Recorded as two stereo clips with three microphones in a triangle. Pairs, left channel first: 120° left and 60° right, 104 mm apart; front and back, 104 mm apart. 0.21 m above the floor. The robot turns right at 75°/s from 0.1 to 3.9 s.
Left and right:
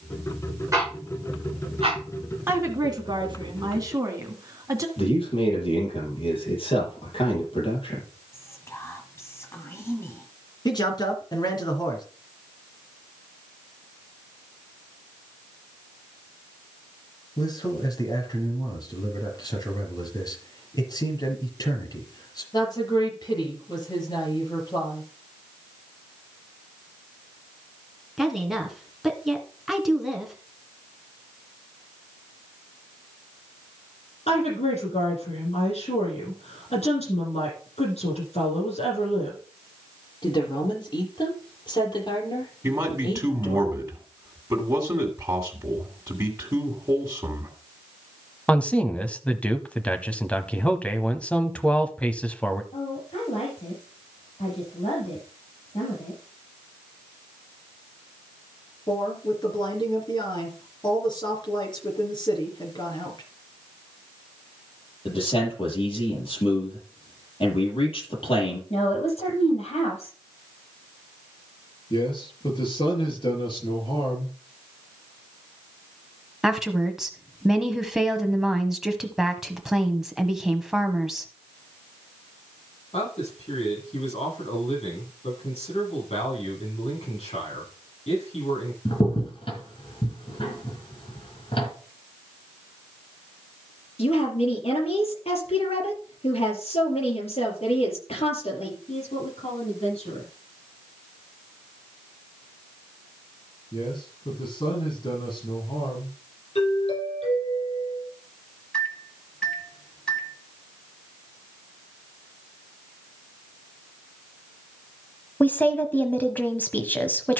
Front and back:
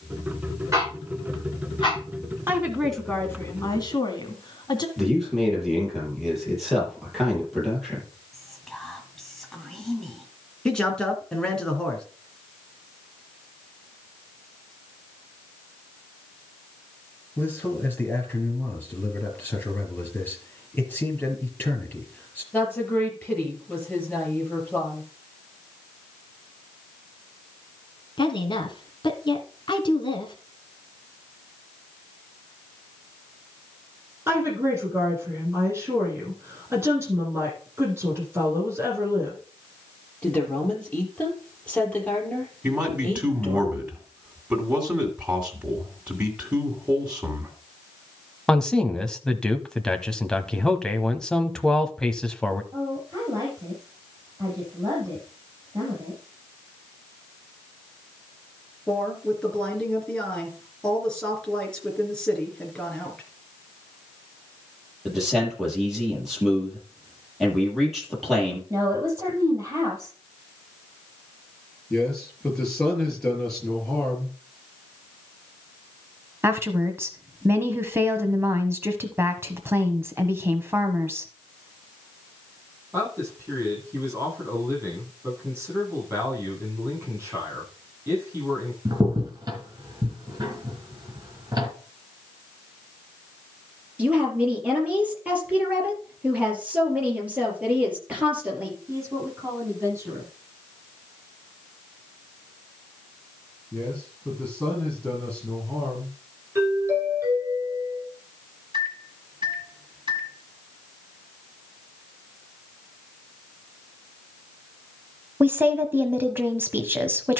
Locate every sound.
0.7 s ticking: 125° right, 7.5 m; by 2.0 s 30° right, 7.5 m
2.5 s a woman speaking: 125° right, 2 m; by 4.9 s 15° right, 2 m
5.0 s a man speaking: 90° left, 5.5 m
8.3 s whispering: 85° left, 1.8 m
10.7 s a man speaking: 80° left, 2.5 m
17.4 s a man speaking: 70° left, 5 m
22.5 s a woman speaking: 75° left, 5 m
28.2 s a woman speaking: 25° left, 2.0 m
34.3 s a woman speaking: 115° left, 9 m
40.2 s a woman speaking: 75° left, 5 m
42.6 s a man speaking: 115° right, 2 m
48.5 s a man speaking: 70° left, 1.0 m
52.7 s a woman speaking: 120° left, 4.5 m
58.9 s a woman speaking: 80° left, 3.5 m
65.0 s a man speaking: 90° left, 6.5 m
68.7 s a woman speaking: 115° left, 6 m
71.9 s a man speaking: 85° left, 5 m
76.4 s a woman speaking: 145° right, 1.1 m
82.9 s a man speaking: 110° left, 8.5 m
88.8 s a crack: 135° left, 3 m
94.0 s a woman speaking: 105° left, 5 m
98.9 s a woman speaking: 115° left, 8 m
103.7 s a man speaking: 80° left, 6.5 m
106.5 s a doorbell: 115° left, 8.5 m
108.7 s a microwave: 160° right, 2.0 m
115.4 s a woman speaking: 160° left, 1.2 m